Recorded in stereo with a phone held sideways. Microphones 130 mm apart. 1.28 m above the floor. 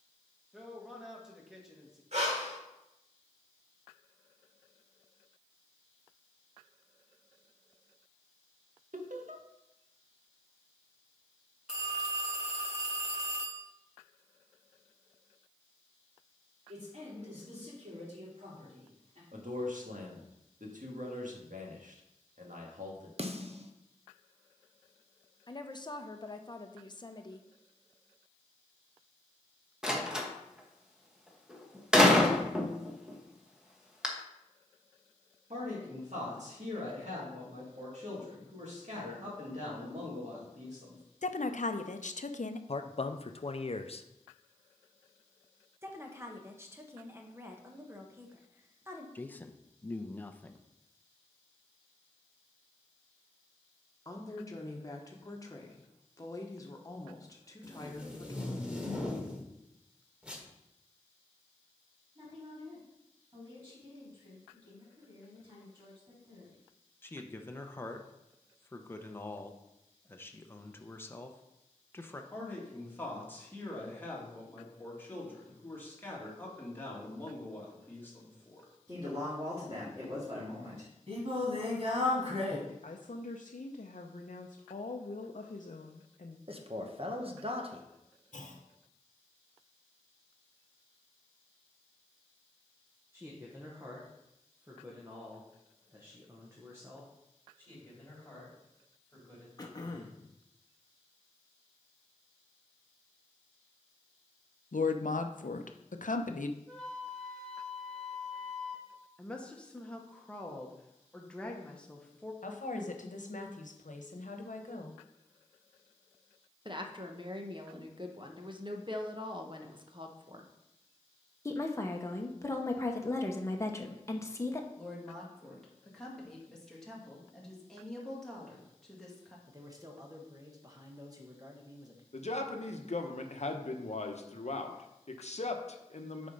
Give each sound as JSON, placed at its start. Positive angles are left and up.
{"t": 0.5, "sound": "a man speaking", "side_deg": -5, "distance_m": 1.6}
{"t": 2.1, "sound": "breathing", "side_deg": -60, "distance_m": 1.6}
{"t": 8.9, "sound": "laughter", "side_deg": -80, "distance_m": 1.1}
{"t": 11.7, "sound": "a phone ringing", "side_deg": -5, "distance_m": 3.0}
{"t": 16.7, "sound": "a man speaking", "side_deg": -60, "distance_m": 3.5}
{"t": 19.3, "sound": "a man speaking", "side_deg": -80, "distance_m": 1.6}
{"t": 23.2, "sound": "a snare drum", "side_deg": -50, "distance_m": 0.6}
{"t": 25.5, "sound": "a woman speaking", "side_deg": 35, "distance_m": 0.7}
{"t": 29.8, "sound": "a door slam", "side_deg": -5, "distance_m": 1.1}
{"t": 35.5, "sound": "a man speaking", "side_deg": -60, "distance_m": 2.0}
{"t": 41.2, "sound": "a woman speaking", "side_deg": 70, "distance_m": 0.6}
{"t": 42.7, "sound": "a man speaking", "side_deg": 50, "distance_m": 0.5}
{"t": 45.8, "sound": "a woman speaking", "side_deg": -20, "distance_m": 1.2}
{"t": 49.1, "sound": "a man speaking", "side_deg": 15, "distance_m": 0.6}
{"t": 54.0, "sound": "a woman speaking", "side_deg": 25, "distance_m": 1.2}
{"t": 57.6, "sound": "tape being pulled", "side_deg": -10, "distance_m": 1.3}
{"t": 62.1, "sound": "a woman speaking", "side_deg": -25, "distance_m": 4.0}
{"t": 67.0, "sound": "a man speaking", "side_deg": 15, "distance_m": 0.7}
{"t": 72.3, "sound": "a man speaking", "side_deg": 15, "distance_m": 2.0}
{"t": 78.9, "sound": "a woman speaking", "side_deg": -35, "distance_m": 2.0}
{"t": 81.1, "sound": "singing", "side_deg": -50, "distance_m": 2.0}
{"t": 82.7, "sound": "a woman speaking", "side_deg": 70, "distance_m": 0.6}
{"t": 86.5, "sound": "a man speaking", "side_deg": -45, "distance_m": 1.1}
{"t": 88.3, "sound": "a clunk", "side_deg": 70, "distance_m": 1.0}
{"t": 93.1, "sound": "a man speaking", "side_deg": -20, "distance_m": 1.1}
{"t": 97.6, "sound": "a man speaking", "side_deg": 15, "distance_m": 3.5}
{"t": 99.6, "sound": "throat clearing", "side_deg": 30, "distance_m": 0.9}
{"t": 104.7, "sound": "a woman speaking", "side_deg": 80, "distance_m": 0.6}
{"t": 106.7, "sound": "a flute", "side_deg": 10, "distance_m": 1.3}
{"t": 109.2, "sound": "a woman speaking", "side_deg": 10, "distance_m": 1.1}
{"t": 112.4, "sound": "a woman speaking", "side_deg": 75, "distance_m": 1.1}
{"t": 116.7, "sound": "a woman speaking", "side_deg": -40, "distance_m": 0.9}
{"t": 121.5, "sound": "a woman speaking", "side_deg": 20, "distance_m": 0.8}
{"t": 124.8, "sound": "a woman speaking", "side_deg": 5, "distance_m": 2.0}
{"t": 129.5, "sound": "a man speaking", "side_deg": -25, "distance_m": 1.3}
{"t": 132.1, "sound": "a man speaking", "side_deg": 60, "distance_m": 0.9}